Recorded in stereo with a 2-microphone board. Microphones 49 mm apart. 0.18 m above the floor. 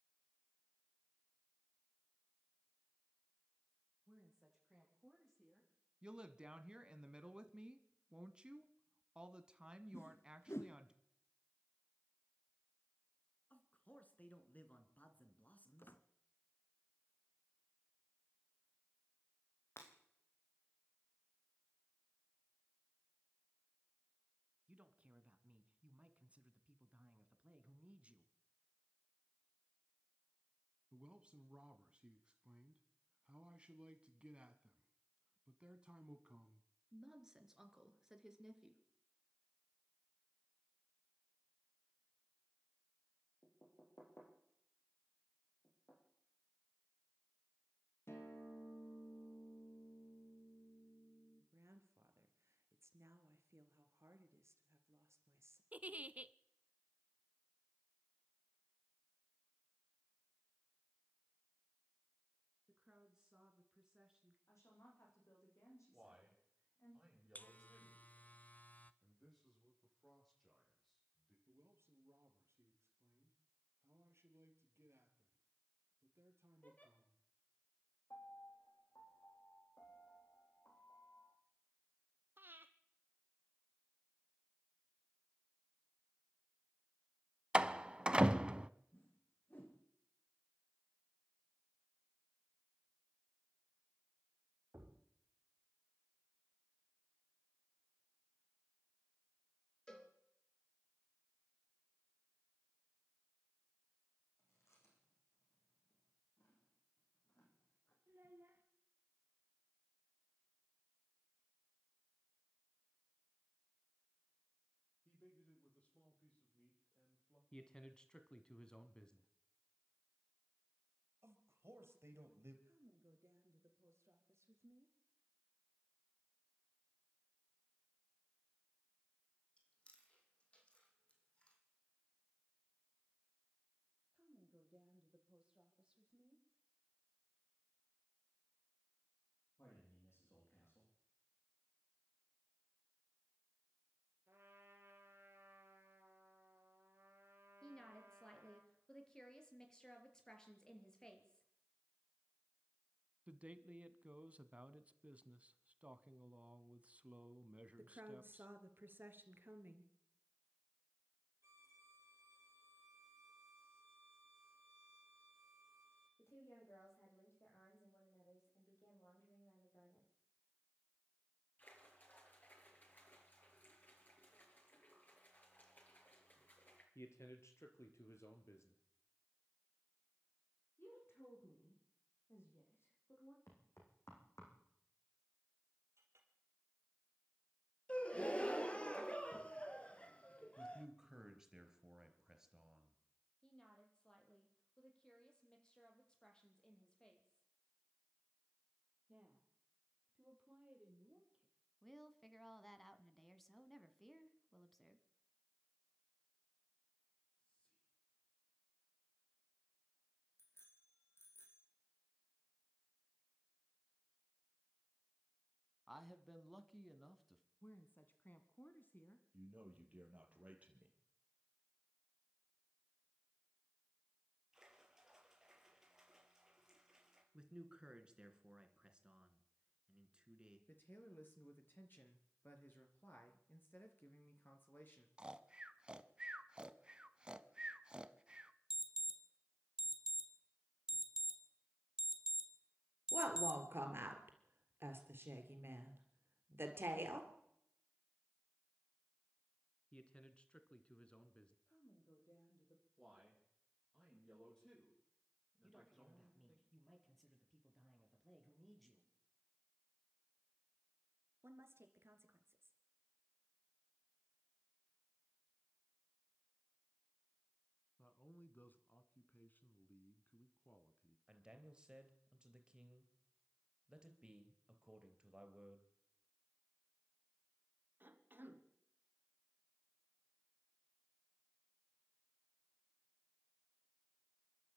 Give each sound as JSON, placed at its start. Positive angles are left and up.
{"t": 4.1, "sound": "a woman speaking", "side_deg": -5, "distance_m": 8.5}
{"t": 6.0, "sound": "a woman speaking", "side_deg": -20, "distance_m": 1.1}
{"t": 9.9, "sound": "a whoosh", "side_deg": 65, "distance_m": 0.8}
{"t": 13.5, "sound": "a man speaking", "side_deg": 35, "distance_m": 2.5}
{"t": 15.8, "sound": "a squeak", "side_deg": 50, "distance_m": 1.1}
{"t": 19.8, "sound": "breaking glass", "side_deg": 60, "distance_m": 3.5}
{"t": 24.7, "sound": "a man speaking", "side_deg": -25, "distance_m": 1.8}
{"t": 30.9, "sound": "a man speaking", "side_deg": -20, "distance_m": 1.2}
{"t": 36.9, "sound": "a woman speaking", "side_deg": -10, "distance_m": 3.0}
{"t": 43.4, "sound": "knocking", "side_deg": 55, "distance_m": 5.0}
{"t": 48.1, "sound": "a guitar", "side_deg": 60, "distance_m": 3.0}
{"t": 51.5, "sound": "a woman speaking", "side_deg": -70, "distance_m": 2.5}
{"t": 55.7, "sound": "a giggle", "side_deg": -30, "distance_m": 0.6}
{"t": 62.7, "sound": "a woman speaking", "side_deg": -10, "distance_m": 2.5}
{"t": 64.5, "sound": "a woman speaking", "side_deg": 80, "distance_m": 9.0}
{"t": 65.9, "sound": "a man speaking", "side_deg": -5, "distance_m": 10.0}
{"t": 67.3, "sound": "a buzzer", "side_deg": 35, "distance_m": 0.9}
{"t": 69.0, "sound": "a man speaking", "side_deg": 5, "distance_m": 7.5}
{"t": 71.5, "sound": "a man speaking", "side_deg": -60, "distance_m": 4.0}
{"t": 76.6, "sound": "a giggle", "side_deg": 35, "distance_m": 3.5}
{"t": 78.1, "sound": "a piano", "side_deg": 65, "distance_m": 3.0}
{"t": 82.4, "sound": "breathing", "side_deg": -45, "distance_m": 1.3}
{"t": 87.5, "sound": "a door slam", "side_deg": -20, "distance_m": 0.7}
{"t": 88.9, "sound": "a whoosh", "side_deg": 45, "distance_m": 4.5}
{"t": 94.7, "sound": "a thud", "side_deg": -55, "distance_m": 5.5}
{"t": 99.9, "sound": "a cowbell", "side_deg": 20, "distance_m": 3.5}
{"t": 104.4, "sound": "chewing", "side_deg": 75, "distance_m": 9.0}
{"t": 108.1, "sound": "a child speaking", "side_deg": -50, "distance_m": 3.0}
{"t": 115.0, "sound": "a man speaking", "side_deg": 25, "distance_m": 5.5}
{"t": 117.5, "sound": "a man speaking", "side_deg": 15, "distance_m": 1.3}
{"t": 121.2, "sound": "a man speaking", "side_deg": -60, "distance_m": 4.0}
{"t": 122.7, "sound": "a woman speaking", "side_deg": -65, "distance_m": 4.0}
{"t": 129.6, "sound": "chewing", "side_deg": 25, "distance_m": 3.5}
{"t": 134.1, "sound": "a woman speaking", "side_deg": -15, "distance_m": 6.5}
{"t": 139.6, "sound": "a man speaking", "side_deg": 55, "distance_m": 8.5}
{"t": 144.3, "sound": "a trumpet", "side_deg": -55, "distance_m": 4.0}
{"t": 147.6, "sound": "a woman speaking", "side_deg": 15, "distance_m": 4.0}
{"t": 153.3, "sound": "a man speaking", "side_deg": -25, "distance_m": 1.2}
{"t": 157.8, "sound": "a woman speaking", "side_deg": -45, "distance_m": 2.5}
{"t": 161.4, "sound": "a violin", "side_deg": -75, "distance_m": 5.5}
{"t": 166.2, "sound": "a woman speaking", "side_deg": 60, "distance_m": 7.0}
{"t": 171.6, "sound": "a splash", "side_deg": 35, "distance_m": 4.0}
{"t": 176.9, "sound": "a man speaking", "side_deg": 70, "distance_m": 3.5}
{"t": 180.8, "sound": "a woman speaking", "side_deg": 55, "distance_m": 8.0}
{"t": 183.5, "sound": "knocking", "side_deg": 75, "distance_m": 6.0}
{"t": 186.0, "sound": "a clink", "side_deg": -70, "distance_m": 3.5}
{"t": 187.9, "sound": "a gasp", "side_deg": 25, "distance_m": 1.4}
{"t": 190.6, "sound": "a man speaking", "side_deg": -10, "distance_m": 3.5}
{"t": 193.4, "sound": "a woman speaking", "side_deg": 15, "distance_m": 5.0}
{"t": 199.1, "sound": "a woman speaking", "side_deg": -20, "distance_m": 5.5}
{"t": 201.8, "sound": "a woman speaking", "side_deg": 5, "distance_m": 1.5}
{"t": 207.4, "sound": "whispering", "side_deg": 20, "distance_m": 6.5}
{"t": 210.4, "sound": "a bicycle bell", "side_deg": 55, "distance_m": 4.5}
{"t": 215.9, "sound": "a man speaking", "side_deg": 0, "distance_m": 1.3}
{"t": 217.6, "sound": "a woman speaking", "side_deg": 40, "distance_m": 1.2}
{"t": 219.3, "sound": "a man speaking", "side_deg": -30, "distance_m": 4.5}
{"t": 224.5, "sound": "a splash", "side_deg": -10, "distance_m": 4.0}
{"t": 227.3, "sound": "a man speaking", "side_deg": -20, "distance_m": 3.0}
{"t": 230.7, "sound": "a man speaking", "side_deg": 40, "distance_m": 2.5}
{"t": 235.2, "sound": "snoring", "side_deg": -20, "distance_m": 0.9}
{"t": 238.7, "sound": "an alarm", "side_deg": -15, "distance_m": 1.6}
{"t": 243.1, "sound": "a woman speaking", "side_deg": -50, "distance_m": 3.5}
{"t": 249.9, "sound": "a man speaking", "side_deg": 25, "distance_m": 1.6}
{"t": 251.7, "sound": "a woman speaking", "side_deg": 75, "distance_m": 5.0}
{"t": 253.0, "sound": "a man speaking", "side_deg": 15, "distance_m": 8.0}
{"t": 255.6, "sound": "a man speaking", "side_deg": 0, "distance_m": 5.0}
{"t": 261.4, "sound": "a woman speaking", "side_deg": -55, "distance_m": 3.0}
{"t": 268.0, "sound": "a man speaking", "side_deg": 40, "distance_m": 1.4}
{"t": 271.3, "sound": "a man speaking", "side_deg": -20, "distance_m": 3.5}
{"t": 278.0, "sound": "a cough", "side_deg": -40, "distance_m": 1.7}